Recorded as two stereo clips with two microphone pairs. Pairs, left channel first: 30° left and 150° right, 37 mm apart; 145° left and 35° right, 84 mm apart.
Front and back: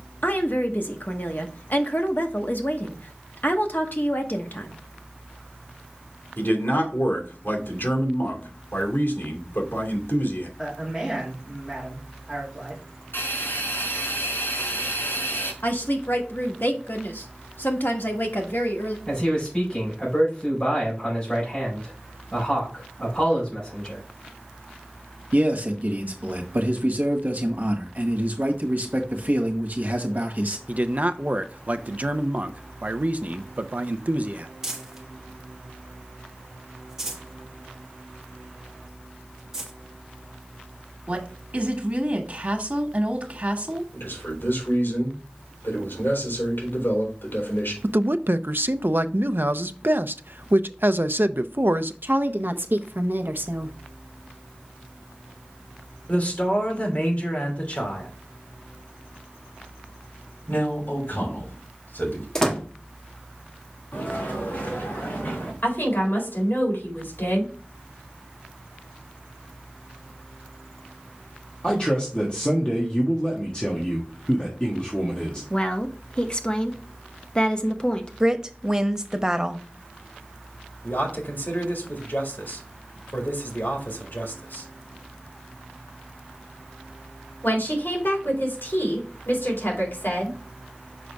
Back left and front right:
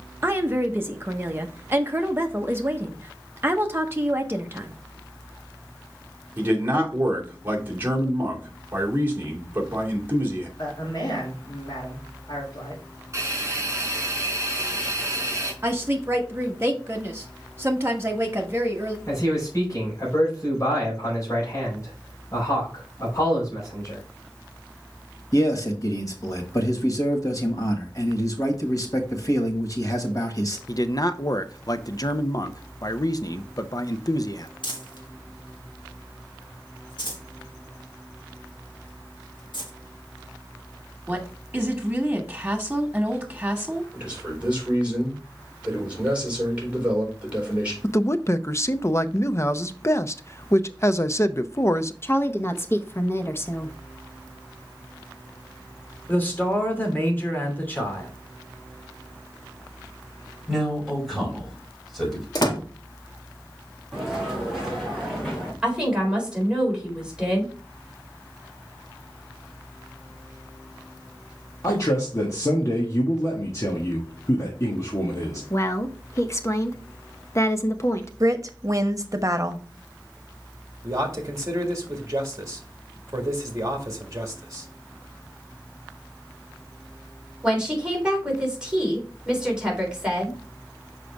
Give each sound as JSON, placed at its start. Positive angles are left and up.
{"t": 0.2, "sound": "a woman speaking", "azimuth_deg": 25, "distance_m": 1.1}
{"t": 6.4, "sound": "a man speaking", "azimuth_deg": 35, "distance_m": 2.5}
{"t": 10.6, "sound": "a man speaking", "azimuth_deg": 120, "distance_m": 2.0}
{"t": 13.1, "sound": "a hiss", "azimuth_deg": 25, "distance_m": 4.5}
{"t": 15.6, "sound": "a woman speaking", "azimuth_deg": 25, "distance_m": 1.5}
{"t": 19.1, "sound": "a man speaking", "azimuth_deg": 90, "distance_m": 4.0}
{"t": 25.3, "sound": "a man speaking", "azimuth_deg": -175, "distance_m": 1.6}
{"t": 30.7, "sound": "a man speaking", "azimuth_deg": 180, "distance_m": 0.6}
{"t": 34.6, "sound": "crumpling", "azimuth_deg": 140, "distance_m": 1.7}
{"t": 41.1, "sound": "a woman speaking", "azimuth_deg": -110, "distance_m": 1.4}
{"t": 43.9, "sound": "a man speaking", "azimuth_deg": 40, "distance_m": 4.5}
{"t": 47.8, "sound": "a man speaking", "azimuth_deg": -160, "distance_m": 0.5}
{"t": 52.0, "sound": "a woman speaking", "azimuth_deg": -155, "distance_m": 0.8}
{"t": 56.1, "sound": "a man speaking", "azimuth_deg": 80, "distance_m": 2.5}
{"t": 60.5, "sound": "a man speaking", "azimuth_deg": 60, "distance_m": 5.0}
{"t": 62.4, "sound": "a door slam", "azimuth_deg": 105, "distance_m": 1.5}
{"t": 63.9, "sound": "footsteps", "azimuth_deg": 55, "distance_m": 4.0}
{"t": 65.6, "sound": "a woman speaking", "azimuth_deg": 45, "distance_m": 4.0}
{"t": 71.6, "sound": "a man speaking", "azimuth_deg": 95, "distance_m": 1.5}
{"t": 75.5, "sound": "a woman speaking", "azimuth_deg": 95, "distance_m": 1.0}
{"t": 78.2, "sound": "a woman speaking", "azimuth_deg": -80, "distance_m": 0.9}
{"t": 80.8, "sound": "a man speaking", "azimuth_deg": 15, "distance_m": 1.8}
{"t": 87.4, "sound": "a woman speaking", "azimuth_deg": 45, "distance_m": 4.0}